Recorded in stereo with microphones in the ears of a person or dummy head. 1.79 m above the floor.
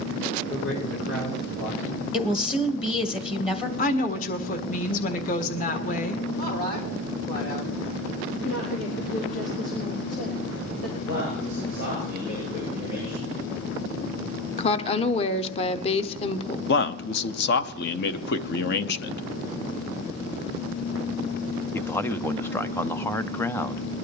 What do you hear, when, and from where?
0.5 s a man speaking: 55° left (ahead or behind), 7 m; by 2.0 s 75° left (ahead or behind), 7 m
2.1 s a woman speaking: 30° left (ahead or behind), 1.7 m
3.8 s a woman speaking: 45° left (ahead or behind), 1.7 m
6.4 s a man speaking: 55° left (ahead or behind), 6 m
8.4 s a woman speaking: 90° left, 3.5 m
11.1 s a man speaking: 45° left (ahead or behind), 9 m
14.6 s a woman speaking: 35° left (ahead or behind), 0.9 m
16.7 s a man speaking: 60° left (ahead or behind), 0.8 m
21.7 s a man speaking: 15° left (ahead or behind), 0.6 m